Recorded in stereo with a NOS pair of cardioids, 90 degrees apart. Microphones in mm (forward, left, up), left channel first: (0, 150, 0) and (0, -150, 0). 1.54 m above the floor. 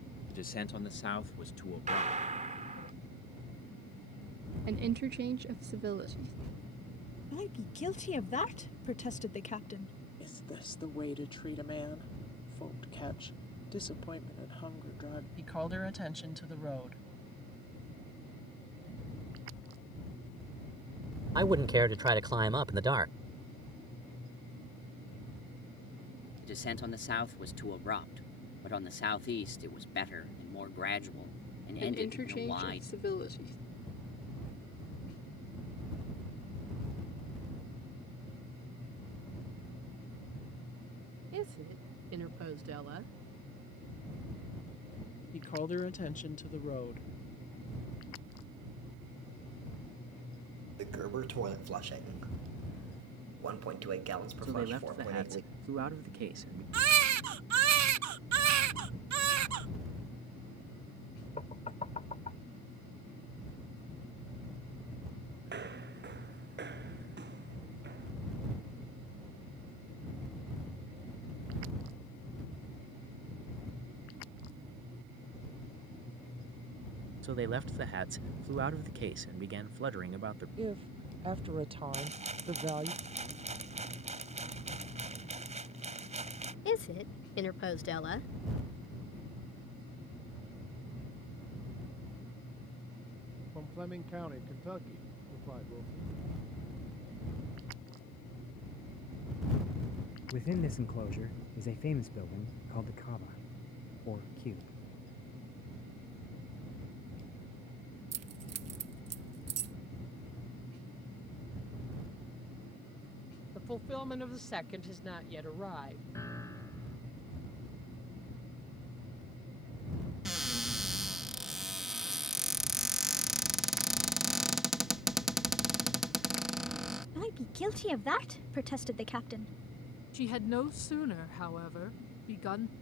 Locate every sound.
0.3 s a man speaking: 25° left; by 2.9 s 55° left
1.9 s a gunshot: 25° right
4.7 s a woman speaking: 35° right
7.3 s a woman speaking: 25° left
10.2 s a woman speaking: 15° left
15.4 s a woman speaking: straight ahead
21.4 s a man speaking: 15° right
26.4 s a man speaking: 40° left
31.8 s a woman speaking: 35° left
41.3 s a woman speaking: 55° right
45.3 s a woman speaking: 25° left
50.8 s a toilet flushing: 55° right
54.4 s a man speaking: 60° right
56.7 s a baby crying: 65° right
61.4 s knocking: 25° left
65.5 s footsteps: 35° right
77.2 s a man speaking: 40° right
80.6 s a woman speaking: 20° right
81.9 s a rattle: 20° right
86.7 s a woman speaking: 40° left
93.5 s a man speaking: 5° right
100.3 s a man speaking: 30° left
108.1 s keys jangling: 60° right
113.5 s a woman speaking: straight ahead
116.2 s a piano: 10° left
120.2 s a cupboard door: straight ahead
127.2 s a woman speaking: 5° left
130.1 s a woman speaking: 60° left